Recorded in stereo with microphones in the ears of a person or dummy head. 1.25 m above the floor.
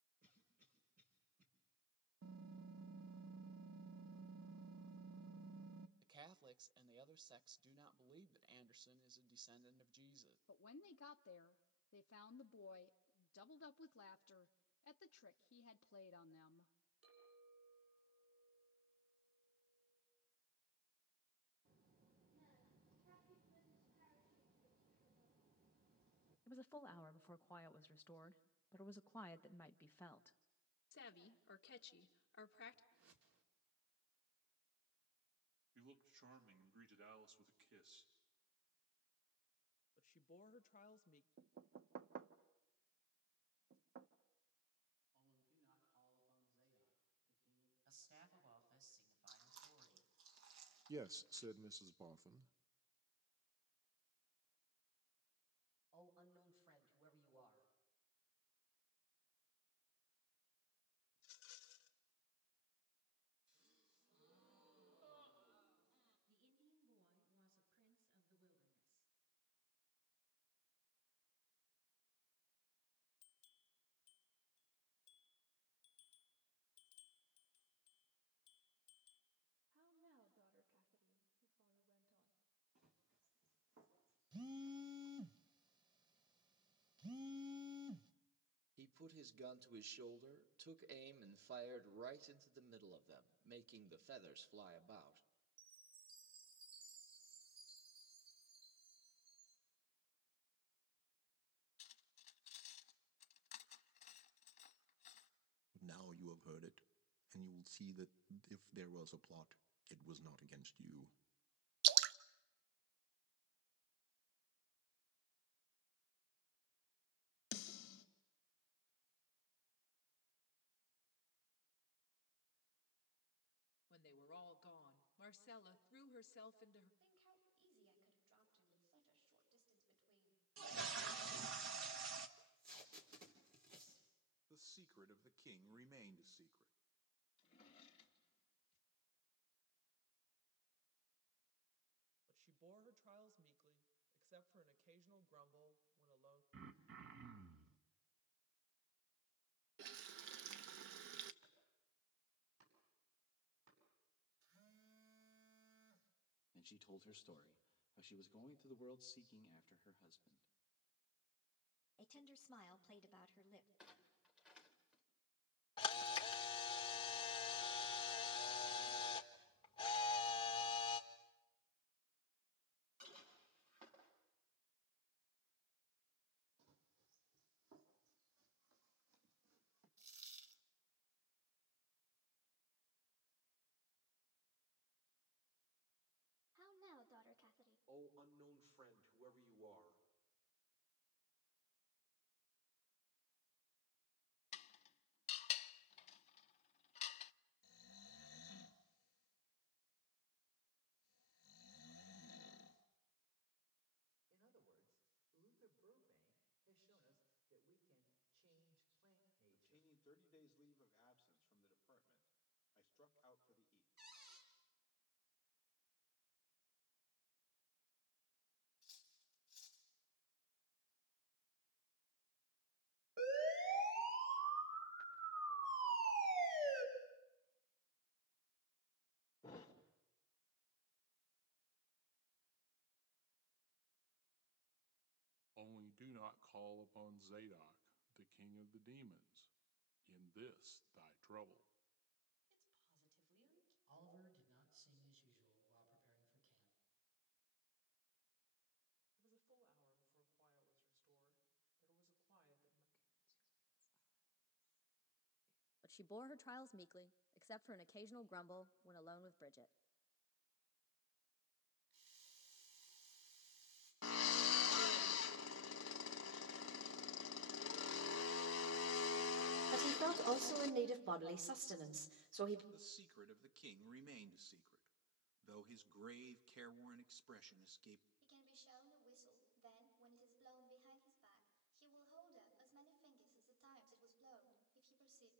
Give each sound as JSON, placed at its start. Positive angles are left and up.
{"t": 0.2, "sound": "a cough", "side_deg": -45, "distance_m": 5.0}
{"t": 2.2, "sound": "typing on a keyboard", "side_deg": -75, "distance_m": 1.4}
{"t": 6.0, "sound": "a woman speaking", "side_deg": -20, "distance_m": 0.9}
{"t": 10.5, "sound": "a woman speaking", "side_deg": 80, "distance_m": 0.7}
{"t": 17.0, "sound": "a clink", "side_deg": -80, "distance_m": 9.5}
{"t": 21.6, "sound": "a child speaking", "side_deg": -55, "distance_m": 2.5}
{"t": 26.5, "sound": "a woman speaking", "side_deg": 10, "distance_m": 1.1}
{"t": 30.9, "sound": "a woman speaking", "side_deg": 55, "distance_m": 1.9}
{"t": 32.9, "sound": "a whoosh", "side_deg": -85, "distance_m": 2.5}
{"t": 35.8, "sound": "a man speaking", "side_deg": -70, "distance_m": 3.0}
{"t": 40.0, "sound": "a woman speaking", "side_deg": 35, "distance_m": 0.9}
{"t": 41.4, "sound": "knocking", "side_deg": -50, "distance_m": 1.0}
{"t": 45.1, "sound": "a man speaking", "side_deg": -75, "distance_m": 8.5}
{"t": 47.9, "sound": "a man speaking", "side_deg": -70, "distance_m": 8.0}
{"t": 49.3, "sound": "chewing", "side_deg": -75, "distance_m": 1.4}
{"t": 50.9, "sound": "a man speaking", "side_deg": -20, "distance_m": 0.7}
{"t": 55.9, "sound": "a man speaking", "side_deg": -30, "distance_m": 8.0}
{"t": 61.2, "sound": "a rattle", "side_deg": 70, "distance_m": 1.7}
{"t": 63.5, "sound": "a gasp", "side_deg": -65, "distance_m": 5.5}
{"t": 66.3, "sound": "a woman speaking", "side_deg": -60, "distance_m": 9.5}
{"t": 73.2, "sound": "a bell", "side_deg": 70, "distance_m": 1.7}
{"t": 79.7, "sound": "a woman speaking", "side_deg": -80, "distance_m": 3.5}
{"t": 82.8, "sound": "running footsteps", "side_deg": -60, "distance_m": 5.0}
{"t": 84.3, "sound": "a phone buzzing", "side_deg": -20, "distance_m": 1.0}
{"t": 88.8, "sound": "a man speaking", "side_deg": -55, "distance_m": 1.4}
{"t": 95.6, "sound": "a chime", "side_deg": -80, "distance_m": 2.5}
{"t": 101.8, "sound": "cutlery clinking", "side_deg": 50, "distance_m": 1.0}
{"t": 105.7, "sound": "a man speaking", "side_deg": -70, "distance_m": 0.8}
{"t": 111.8, "sound": "dripping", "side_deg": -60, "distance_m": 0.5}
{"t": 117.5, "sound": "a snare drum", "side_deg": 70, "distance_m": 1.6}
{"t": 123.9, "sound": "a woman speaking", "side_deg": 50, "distance_m": 2.0}
{"t": 127.0, "sound": "a woman speaking", "side_deg": -85, "distance_m": 5.5}
{"t": 130.6, "sound": "a toilet flushing", "side_deg": -80, "distance_m": 1.6}
{"t": 132.4, "sound": "tape being pulled", "side_deg": -55, "distance_m": 4.0}
{"t": 134.5, "sound": "a man speaking", "side_deg": -20, "distance_m": 1.0}
{"t": 137.4, "sound": "a drawer", "side_deg": 30, "distance_m": 2.5}
{"t": 142.3, "sound": "a woman speaking", "side_deg": -35, "distance_m": 1.4}
{"t": 146.5, "sound": "throat clearing", "side_deg": -60, "distance_m": 1.7}
{"t": 149.8, "sound": "a running tap", "side_deg": -60, "distance_m": 0.7}
{"t": 151.4, "sound": "chopping", "side_deg": -80, "distance_m": 9.5}
{"t": 154.4, "sound": "a phone buzzing", "side_deg": -75, "distance_m": 2.5}
{"t": 156.5, "sound": "a man speaking", "side_deg": 20, "distance_m": 1.9}
{"t": 162.0, "sound": "a woman speaking", "side_deg": 0, "distance_m": 2.0}
{"t": 163.8, "sound": "a clunk", "side_deg": -5, "distance_m": 2.5}
{"t": 165.8, "sound": "a camera shutter", "side_deg": 25, "distance_m": 1.5}
{"t": 173.0, "sound": "dishes clattering", "side_deg": -45, "distance_m": 8.0}
{"t": 176.6, "sound": "running footsteps", "side_deg": -60, "distance_m": 3.5}
{"t": 180.0, "sound": "a dropped coin", "side_deg": -5, "distance_m": 1.0}
{"t": 186.6, "sound": "a woman speaking", "side_deg": -20, "distance_m": 2.5}
{"t": 187.9, "sound": "a man speaking", "side_deg": -40, "distance_m": 4.0}
{"t": 194.5, "sound": "dishes clattering", "side_deg": 45, "distance_m": 0.5}
{"t": 197.6, "sound": "snoring", "side_deg": 75, "distance_m": 2.5}
{"t": 204.3, "sound": "a man speaking", "side_deg": -75, "distance_m": 5.0}
{"t": 209.5, "sound": "a man speaking", "side_deg": 20, "distance_m": 2.5}
{"t": 214.0, "sound": "a cupboard door", "side_deg": -60, "distance_m": 4.5}
{"t": 218.8, "sound": "cutlery clinking", "side_deg": -5, "distance_m": 4.5}
{"t": 223.2, "sound": "a siren", "side_deg": -60, "distance_m": 9.0}
{"t": 229.4, "sound": "a thud", "side_deg": 15, "distance_m": 2.5}
{"t": 235.6, "sound": "a man speaking", "side_deg": -55, "distance_m": 0.7}
{"t": 242.5, "sound": "a woman speaking", "side_deg": -60, "distance_m": 4.5}
{"t": 243.9, "sound": "a man speaking", "side_deg": -75, "distance_m": 9.0}
{"t": 249.2, "sound": "a woman speaking", "side_deg": -75, "distance_m": 6.0}
{"t": 252.9, "sound": "whispering", "side_deg": 5, "distance_m": 1.3}
{"t": 255.8, "sound": "a woman speaking", "side_deg": 10, "distance_m": 0.5}
{"t": 261.9, "sound": "a running tap", "side_deg": -75, "distance_m": 6.5}
{"t": 264.0, "sound": "a drill", "side_deg": 80, "distance_m": 1.7}
{"t": 269.7, "sound": "a woman speaking", "side_deg": -70, "distance_m": 3.0}
{"t": 272.7, "sound": "a man speaking", "side_deg": -80, "distance_m": 1.3}
{"t": 278.2, "sound": "a woman speaking", "side_deg": -80, "distance_m": 6.5}